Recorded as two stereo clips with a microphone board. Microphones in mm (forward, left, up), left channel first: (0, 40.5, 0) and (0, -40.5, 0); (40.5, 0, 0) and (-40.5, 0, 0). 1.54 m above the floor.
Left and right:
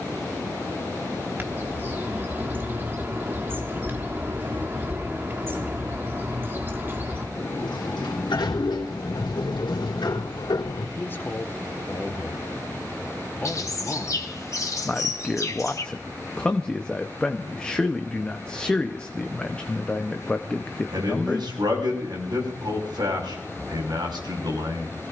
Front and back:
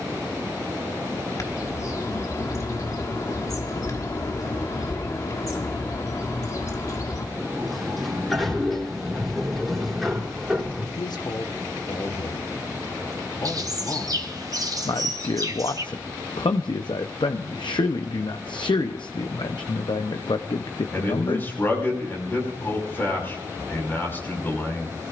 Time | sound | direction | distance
1.4 | a bird | 35° right | 1.5 m
7.4 | a sliding door | 90° left | 3 m
11.0 | a man speaking | 30° left | 1.6 m
13.4 | a bird | 140° left | 1.2 m
14.8 | a man speaking | 15° left | 0.8 m
20.9 | a man speaking | 65° right | 5.5 m